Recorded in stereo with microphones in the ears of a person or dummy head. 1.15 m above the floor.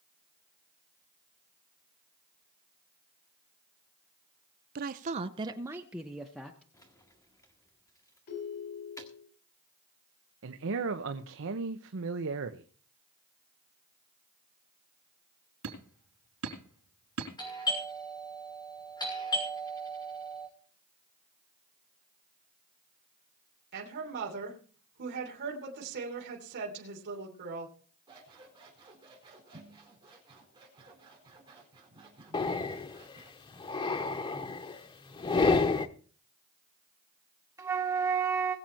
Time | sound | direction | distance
4.8 | a woman speaking | 50° right (ahead or behind) | 0.7 m
6.7 | keys jangling | 15° left (ahead or behind) | 1.7 m
8.3 | a ringtone | 60° left (ahead or behind) | 6 m
10.4 | a man speaking | 65° right (ahead or behind) | 0.9 m
15.6 | hammering | 75° right (ahead or behind) | 4.5 m
17.4 | a doorbell | 25° left (ahead or behind) | 6 m
23.7 | a woman speaking | 55° right (ahead or behind) | 3 m
28.1 | scissors | 25° right (ahead or behind) | 4.5 m
32.3 | breathing | 25° left (ahead or behind) | 0.9 m
37.6 | a flute | 20° right (ahead or behind) | 1.9 m